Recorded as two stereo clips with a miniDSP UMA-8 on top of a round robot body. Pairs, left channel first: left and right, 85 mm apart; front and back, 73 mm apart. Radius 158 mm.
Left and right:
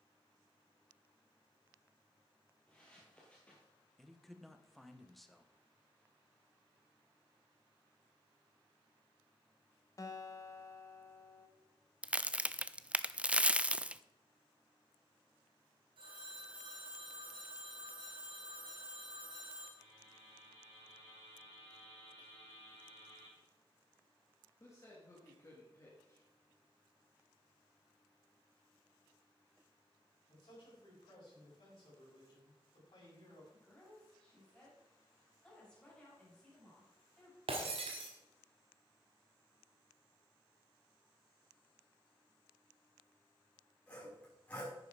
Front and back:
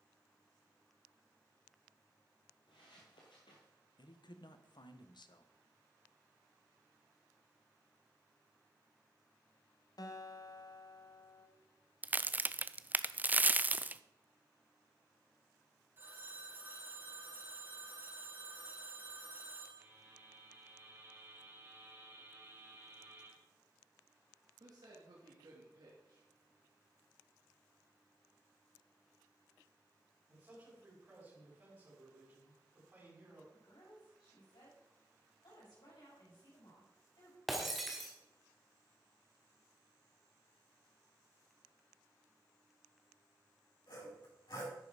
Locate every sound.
2.7 s footsteps: 15° left, 1.9 m
4.0 s a man speaking: straight ahead, 1.0 m
10.0 s a guitar: 40° left, 1.0 m
12.0 s a crack: 150° right, 0.6 m
16.0 s a phone ringing: 115° right, 2.5 m
19.8 s a buzzer: 135° left, 5.5 m
24.6 s a man speaking: 145° left, 2.5 m
30.3 s a man speaking: 115° left, 6 m
33.5 s a woman speaking: 15° left, 6 m
37.5 s breaking glass: 90° right, 1.4 m
43.9 s sawing: 20° left, 6 m